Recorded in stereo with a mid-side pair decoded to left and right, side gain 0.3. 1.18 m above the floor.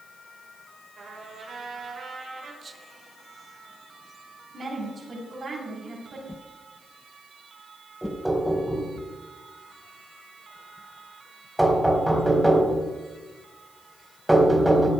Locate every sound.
1.0 s a trumpet: 60° right, 5.5 m
2.6 s whispering: 50° right, 2 m
4.5 s a woman speaking: 60° right, 7 m
6.3 s a whoosh: 15° left, 1.0 m
8.0 s knocking: 5° right, 4.5 m